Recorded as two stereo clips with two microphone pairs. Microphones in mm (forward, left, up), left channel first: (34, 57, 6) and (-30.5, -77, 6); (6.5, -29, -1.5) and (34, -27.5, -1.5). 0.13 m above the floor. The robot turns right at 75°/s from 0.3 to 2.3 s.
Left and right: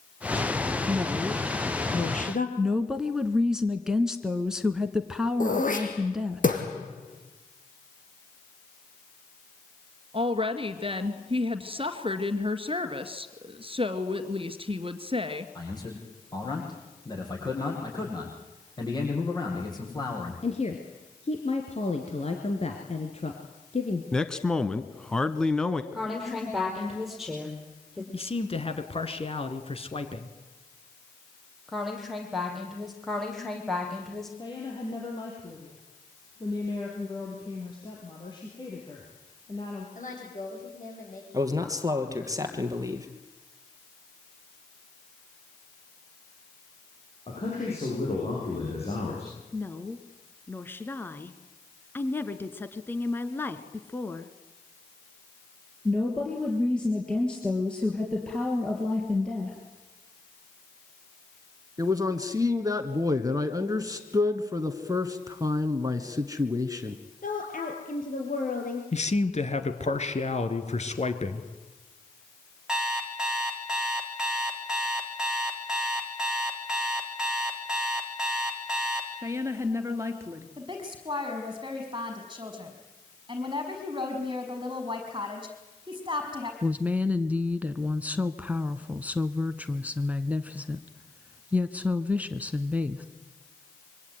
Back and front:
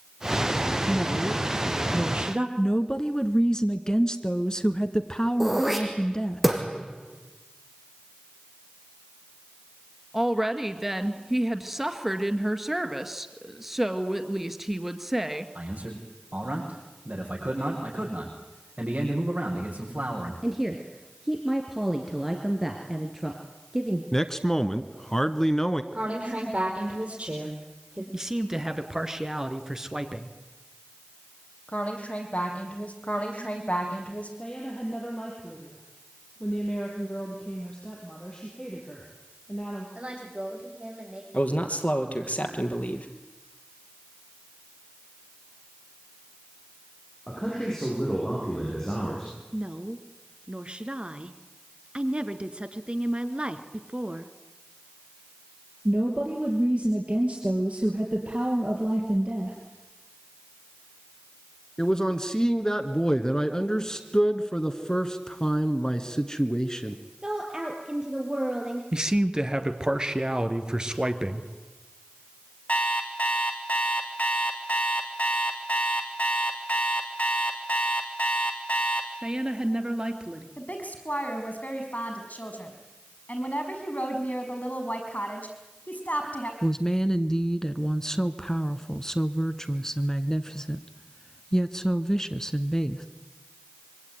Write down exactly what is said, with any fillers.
No, no, that nobody would reason against those who had the power of life and death. Already, then, he had suffered in her service, so at least he would say. I answered, all right, that if I could not, I could not, and began to move around to get some flour. And here, keep my Polly till I come back, added Trot, giving... Next moment, hardly knowing... Arnie shrank back into his chair. He seemed to have a partiality for swiping. Carly shrank back into his... Carly shrank back into his... Diana had never liked Lydia. When the American girl became her stepmother, she hated her. And Adam... I'd like to go to him and make... I was not slow to accept and believe. A country so little opulent as ours. No, nor should I. I never did such a thing in my life before. Nobody would reason against those who had the power of life and death. It was on seeing that boy that I understood for the first time my situation. Go out into the world and... He seemed to have a partiality for swiping. Diana had never liked Lydia. The big squire was very fond of children, and whenever he rode near the little white cottage, he stopped to have... Was man indeed at once so powerful, so virtuous and magnificent, yet so vicious and base?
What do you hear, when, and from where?
0.9 s a woman speaking: 60° right, 3 m; by 2.5 s 50° left, 3 m
2.6 s a woman speaking: 165° left, 1.2 m
5.4 s throat clearing: 85° left, 4 m
10.1 s a woman speaking: 75° right, 1.7 m
15.6 s a man speaking: 5° left, 7.5 m
20.4 s a woman speaking: 80° left, 2 m
24.1 s a man speaking: 145° left, 1.2 m
25.9 s a woman speaking: 30° right, 4.5 m
28.1 s a man speaking: 65° left, 2 m
31.7 s a woman speaking: 155° left, 5 m
33.0 s a woman speaking: 150° left, 5.5 m
34.4 s a woman speaking: 120° left, 4.5 m
40.0 s a woman speaking: 40° left, 7.5 m
41.3 s a man speaking: straight behind, 3 m
47.3 s a man speaking: 110° left, 9.5 m
49.5 s a woman speaking: 5° right, 1.5 m
55.9 s a woman speaking: 20° right, 3 m
61.8 s a man speaking: 150° right, 1.4 m
67.2 s a woman speaking: 65° left, 3 m
68.9 s a man speaking: 55° left, 2.0 m
72.7 s an alarm clock: 160° left, 3 m
79.2 s a woman speaking: 50° right, 2.5 m
80.6 s a woman speaking: 175° right, 5.5 m
86.6 s a woman speaking: 175° right, 1.1 m